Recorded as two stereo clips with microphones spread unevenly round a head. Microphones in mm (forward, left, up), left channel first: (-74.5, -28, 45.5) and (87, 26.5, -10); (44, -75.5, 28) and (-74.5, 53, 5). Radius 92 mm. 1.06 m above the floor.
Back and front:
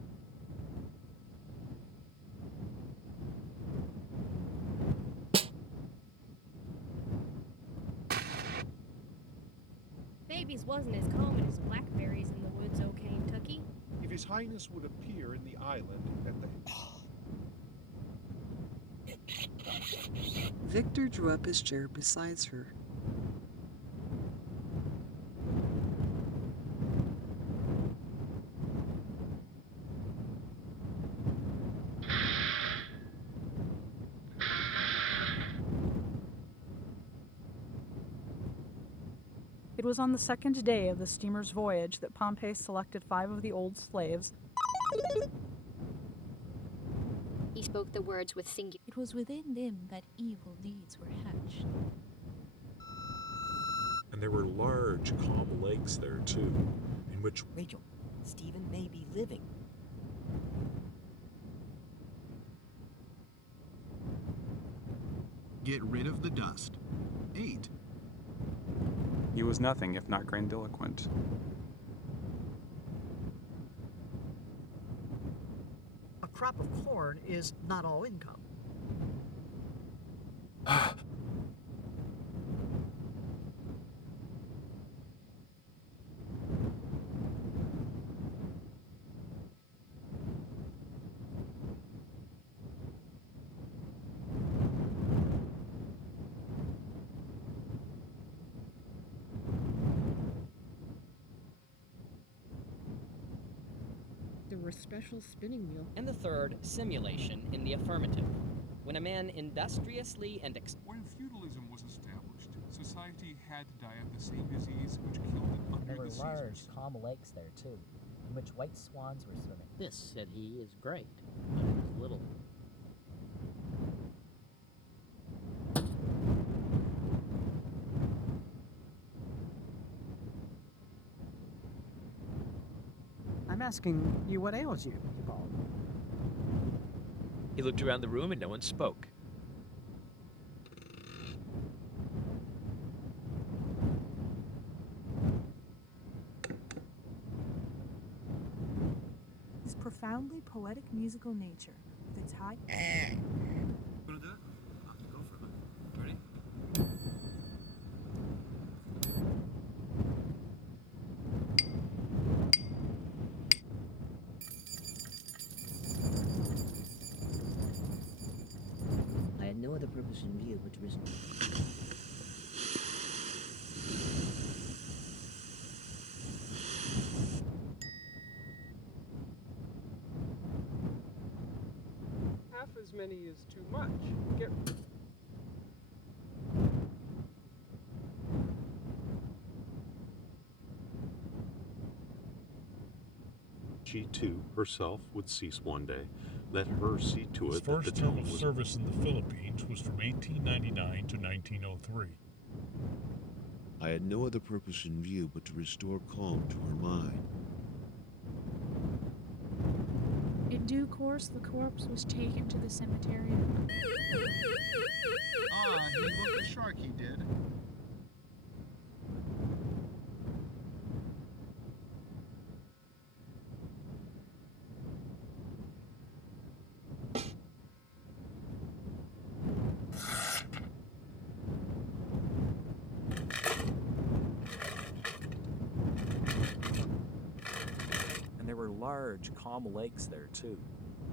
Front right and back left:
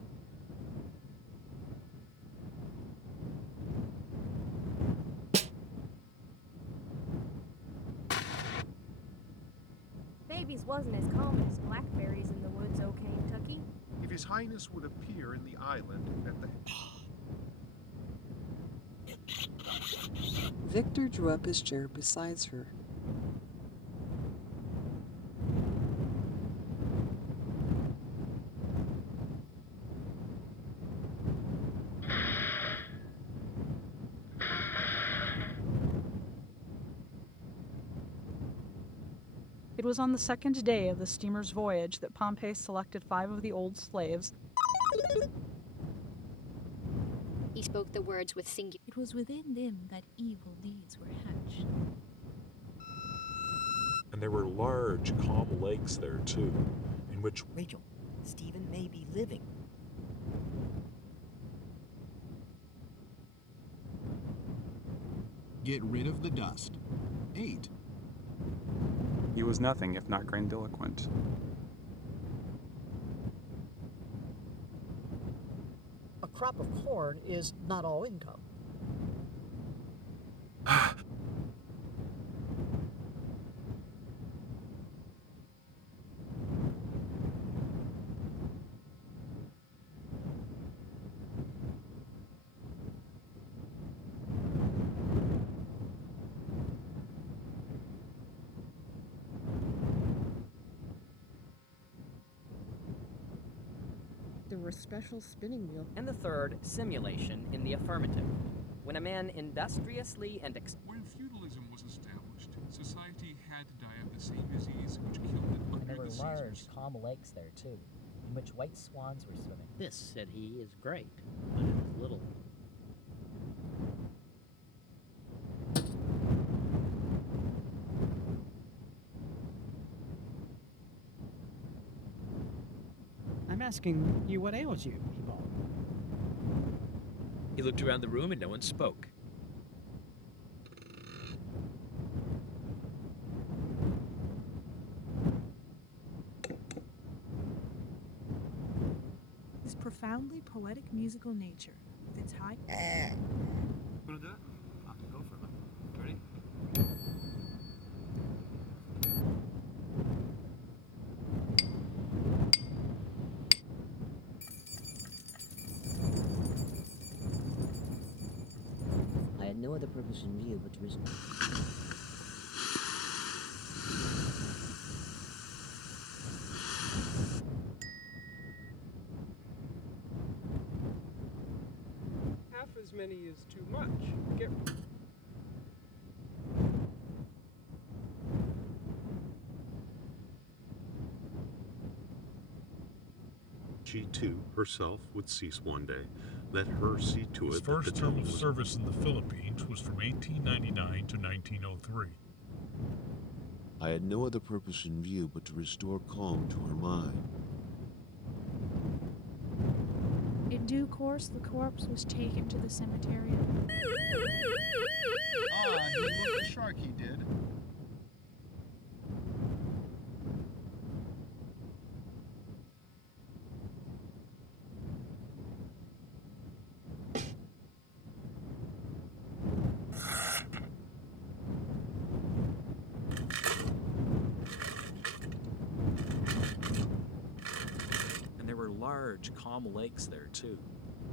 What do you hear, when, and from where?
5.3 s a snare drum: 75° left
8.1 s an explosion: 25° right
10.3 s a woman speaking: 55° left
14.0 s a man speaking: 30° right
16.7 s breathing: 130° left
19.1 s a squeak: 25° right
20.6 s a woman speaking: 20° left
32.0 s dishes clattering: 30° left
39.8 s a woman speaking: 85° left
44.6 s a ringtone: 70° right
47.5 s a woman speaking: 95° right
48.9 s a woman speaking: 65° right
52.8 s a violin: 95° right
54.1 s a man speaking: 40° left
57.5 s a man speaking: 100° right
65.6 s a man speaking: 15° left
69.3 s a man speaking: 110° left
76.2 s a man speaking: 165° right
80.7 s a gasp: 135° left
104.5 s a woman speaking: 120° right
106.0 s a man speaking: 35° left
110.8 s a man speaking: 125° left
115.8 s a man speaking: 100° right
119.8 s a man speaking: 90° right
125.8 s a thud: 85° right
133.5 s a man speaking: 115° left
137.6 s a man speaking: 50° right
140.7 s sawing: 165° left
146.4 s a crack: 10° left
149.7 s a woman speaking: 80° right
152.7 s a squeak: 60° left
154.1 s a bicycle bell: 35° left
161.6 s a clink: 110° right
164.4 s keys jangling: 30° left
169.4 s a man speaking: 110° right
171.1 s breathing: 40° right
177.8 s a bell: 80° left
182.5 s a woman speaking: 90° right
184.7 s a thud: 135° left
193.9 s a man speaking: 135° left
197.5 s a man speaking: 30° right
203.8 s a man speaking: 110° right
210.5 s a woman speaking: straight ahead
213.7 s a siren: 125° right; by 216.5 s 135° right
215.5 s a man speaking: 5° right
227.2 s a snare drum: 80° left
229.9 s tearing paper: 150° right
233.1 s cutlery clinking: 120° left
238.4 s a man speaking: 55° right